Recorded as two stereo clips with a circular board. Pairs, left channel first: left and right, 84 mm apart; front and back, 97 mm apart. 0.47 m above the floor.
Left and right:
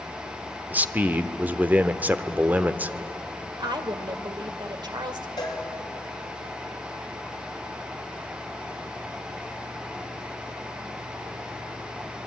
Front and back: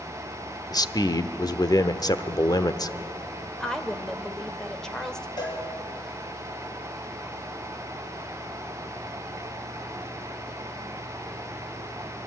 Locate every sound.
0.7 s a man speaking: 25° right, 1.0 m
3.6 s a woman speaking: 85° right, 1.8 m
5.4 s a cowbell: 45° left, 5 m